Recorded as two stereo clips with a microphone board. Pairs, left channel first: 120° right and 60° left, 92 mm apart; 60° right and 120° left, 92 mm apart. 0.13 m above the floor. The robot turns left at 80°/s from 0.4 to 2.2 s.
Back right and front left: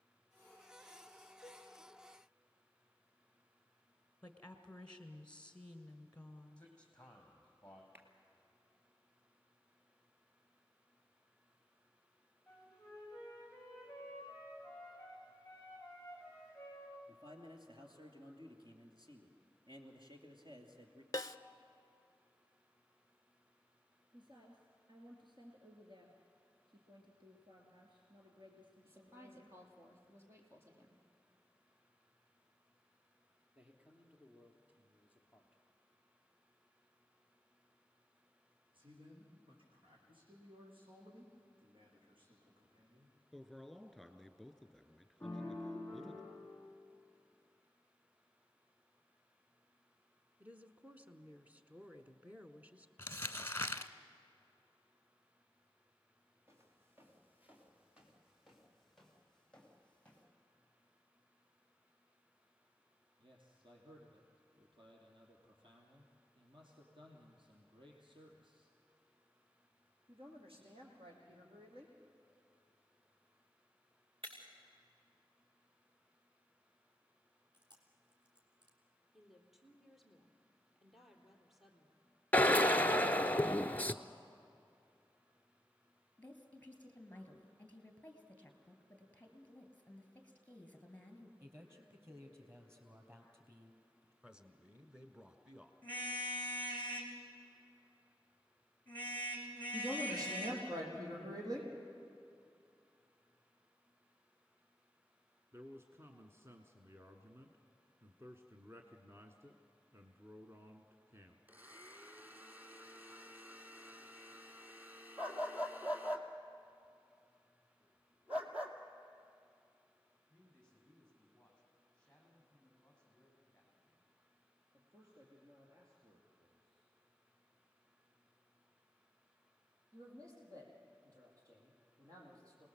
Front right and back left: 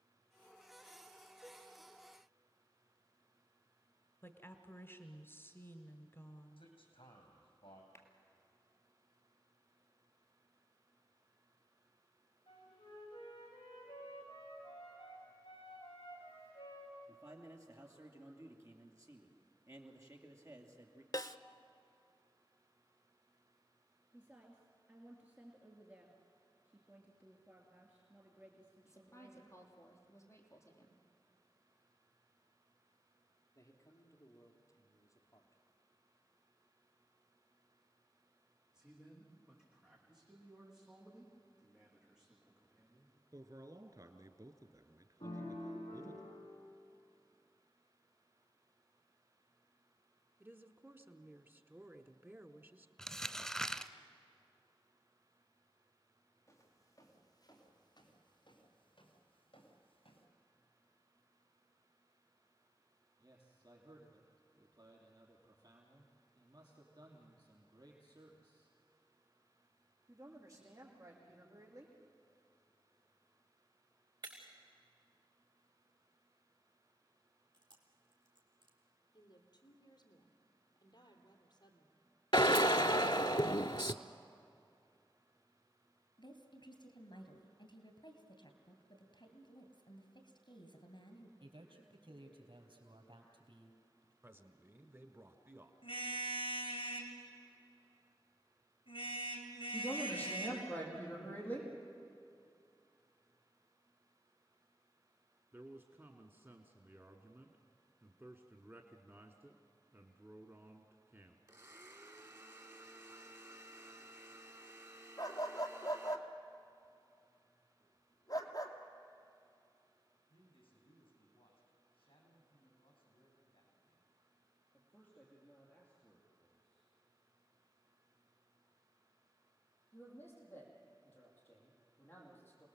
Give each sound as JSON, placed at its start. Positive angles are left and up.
{"t": 1.4, "sound": "a cowbell", "azimuth_deg": -165, "distance_m": 4.0}
{"t": 4.2, "sound": "a woman speaking", "azimuth_deg": -60, "distance_m": 1.2}
{"t": 6.6, "sound": "a man speaking", "azimuth_deg": -45, "distance_m": 5.0}
{"t": 8.0, "sound": "a clap", "azimuth_deg": -5, "distance_m": 2.0}
{"t": 12.5, "sound": "a flute", "azimuth_deg": -40, "distance_m": 8.5}
{"t": 17.1, "sound": "a man speaking", "azimuth_deg": 70, "distance_m": 3.0}
{"t": 21.1, "sound": "a snare drum", "azimuth_deg": -85, "distance_m": 0.6}
{"t": 24.1, "sound": "a woman speaking", "azimuth_deg": 50, "distance_m": 2.5}
{"t": 28.8, "sound": "a woman speaking", "azimuth_deg": 0, "distance_m": 4.0}
{"t": 33.5, "sound": "a man speaking", "azimuth_deg": -10, "distance_m": 3.0}
{"t": 38.7, "sound": "a man speaking", "azimuth_deg": 35, "distance_m": 7.5}
{"t": 43.3, "sound": "a man speaking", "azimuth_deg": 145, "distance_m": 1.8}
{"t": 45.2, "sound": "a piano", "azimuth_deg": -50, "distance_m": 6.0}
{"t": 50.4, "sound": "a woman speaking", "azimuth_deg": 105, "distance_m": 1.1}
{"t": 53.0, "sound": "crumpling", "azimuth_deg": -140, "distance_m": 0.8}
{"t": 56.5, "sound": "footsteps", "azimuth_deg": 0, "distance_m": 5.5}
{"t": 63.2, "sound": "a man speaking", "azimuth_deg": 80, "distance_m": 3.5}
{"t": 70.1, "sound": "a man speaking", "azimuth_deg": 65, "distance_m": 5.5}
{"t": 74.2, "sound": "breaking glass", "azimuth_deg": 80, "distance_m": 4.5}
{"t": 77.5, "sound": "chewing", "azimuth_deg": 95, "distance_m": 3.0}
{"t": 79.1, "sound": "a woman speaking", "azimuth_deg": -25, "distance_m": 3.0}
{"t": 82.3, "sound": "a drill", "azimuth_deg": -55, "distance_m": 0.7}
{"t": 86.2, "sound": "a woman speaking", "azimuth_deg": -50, "distance_m": 3.0}
{"t": 91.4, "sound": "a man speaking", "azimuth_deg": 120, "distance_m": 3.5}
{"t": 94.2, "sound": "a man speaking", "azimuth_deg": 130, "distance_m": 1.3}
{"t": 95.8, "sound": "a car horn", "azimuth_deg": -45, "distance_m": 3.0}
{"t": 99.7, "sound": "a man speaking", "azimuth_deg": 10, "distance_m": 5.0}
{"t": 105.5, "sound": "a man speaking", "azimuth_deg": 85, "distance_m": 1.3}
{"t": 111.5, "sound": "a blender", "azimuth_deg": 115, "distance_m": 1.3}
{"t": 115.2, "sound": "a dog barking", "azimuth_deg": -15, "distance_m": 1.8}
{"t": 120.3, "sound": "a man speaking", "azimuth_deg": -45, "distance_m": 7.5}
{"t": 124.7, "sound": "a man speaking", "azimuth_deg": 10, "distance_m": 3.0}
{"t": 129.9, "sound": "a man speaking", "azimuth_deg": 10, "distance_m": 6.0}